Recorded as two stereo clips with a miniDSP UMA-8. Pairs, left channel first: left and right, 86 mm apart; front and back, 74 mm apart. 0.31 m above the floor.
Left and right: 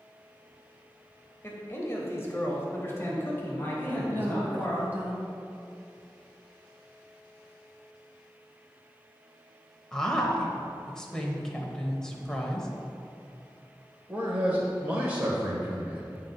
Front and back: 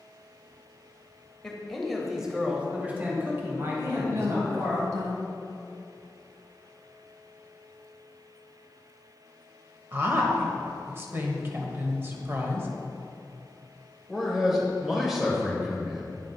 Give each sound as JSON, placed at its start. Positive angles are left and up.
{"t": 1.4, "sound": "a man speaking", "azimuth_deg": 75, "distance_m": 1.4}
{"t": 3.8, "sound": "a woman speaking", "azimuth_deg": -160, "distance_m": 1.8}
{"t": 9.9, "sound": "a woman speaking", "azimuth_deg": 165, "distance_m": 1.2}
{"t": 14.1, "sound": "a man speaking", "azimuth_deg": -105, "distance_m": 1.3}